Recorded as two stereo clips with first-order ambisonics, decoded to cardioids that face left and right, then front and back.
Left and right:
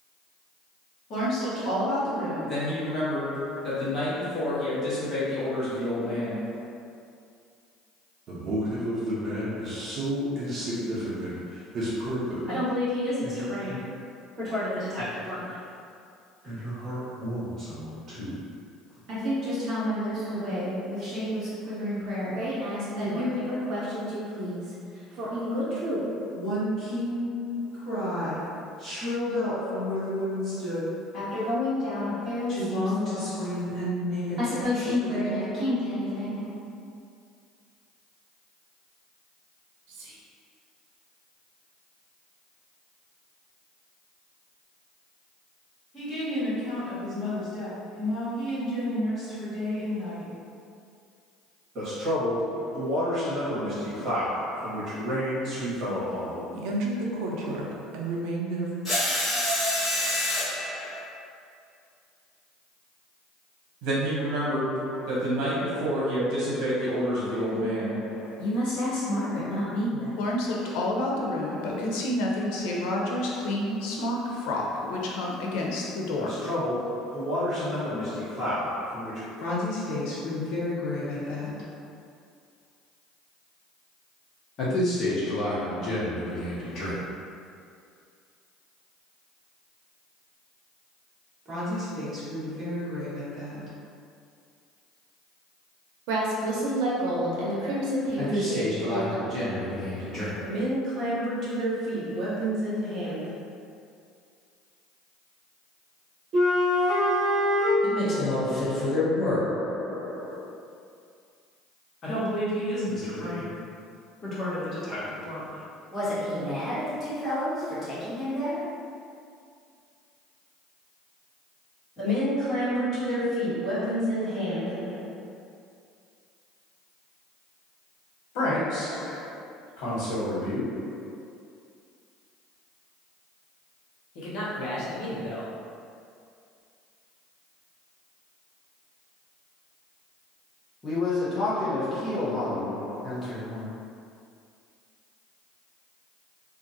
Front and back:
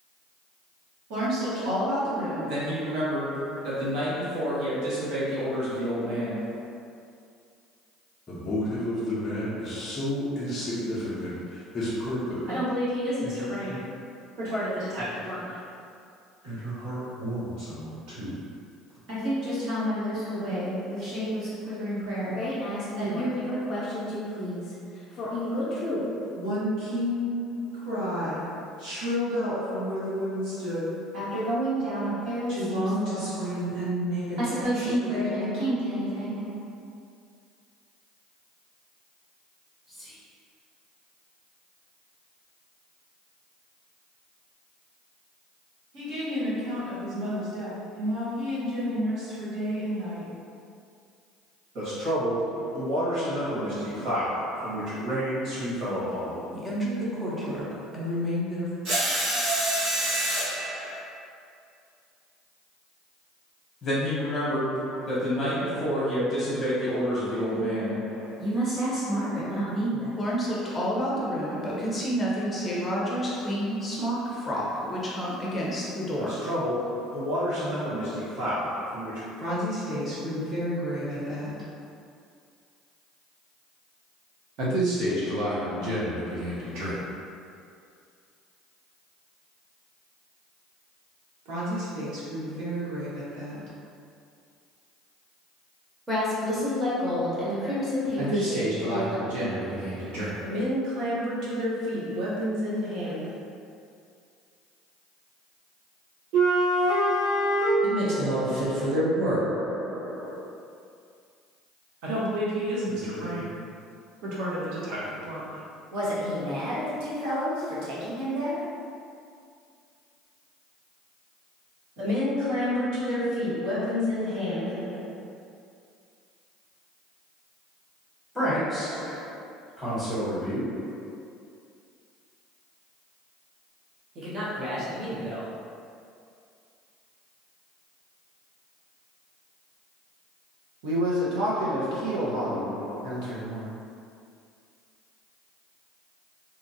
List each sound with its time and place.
1.1 s a woman speaking: 145° left, 1.1 m
2.5 s a man speaking: 150° left, 1.0 m
8.3 s a man speaking: 65° right, 0.5 m
12.5 s a woman speaking: 150° right, 1.5 m
16.4 s a man speaking: 155° right, 1.8 m
19.1 s a woman speaking: 135° right, 1.7 m
22.3 s a woman speaking: 65° right, 0.5 m
26.4 s a woman speaking: 170° right, 1.6 m
31.1 s a woman speaking: 140° left, 0.9 m
32.5 s a woman speaking: 155° left, 1.4 m
34.4 s a woman speaking: 165° right, 1.4 m
39.9 s whispering: 95° right, 0.7 m
45.9 s a woman speaking: 160° left, 1.6 m
51.8 s a man speaking: 140° right, 1.5 m
56.5 s a woman speaking: 95° right, 0.5 m
58.9 s a drill: 165° left, 1.1 m
63.8 s a man speaking: 65° right, 0.8 m
68.4 s a woman speaking: 105° left, 1.2 m
70.2 s a woman speaking: 75° left, 0.5 m
76.2 s a man speaking: 175° left, 1.8 m
79.4 s a woman speaking: 105° left, 0.6 m
84.6 s a man speaking: 145° left, 1.0 m
91.5 s a woman speaking: 155° right, 1.1 m
96.1 s a woman speaking: 100° right, 0.7 m
98.2 s a man speaking: 170° left, 1.4 m
100.4 s a woman speaking: 145° right, 0.7 m
106.3 s a flute: 155° right, 1.3 m
107.8 s a man speaking: 150° left, 0.6 m
112.0 s a woman speaking: 155° left, 0.9 m
115.9 s a woman speaking: 175° left, 1.0 m
122.0 s a woman speaking: 165° left, 2.0 m
128.3 s a man speaking: 90° left, 1.1 m
134.2 s a man speaking: 120° left, 0.8 m
140.8 s a man speaking: 165° left, 0.8 m